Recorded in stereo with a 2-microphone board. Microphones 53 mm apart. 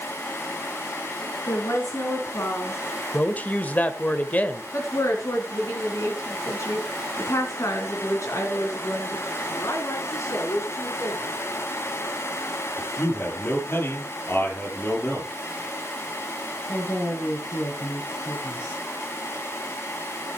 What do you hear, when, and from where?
1.5 s a woman speaking: 65° left (ahead or behind), 5 m; by 2.8 s 60° left (ahead or behind), 3.5 m
3.1 s a woman speaking: 30° left (ahead or behind), 1.1 m
4.7 s a woman speaking: 70° left (ahead or behind), 3.5 m
9.5 s a woman speaking: 70° left (ahead or behind), 5 m
12.8 s a man speaking: 40° left (ahead or behind), 8 m
16.7 s a woman speaking: 40° left (ahead or behind), 6.5 m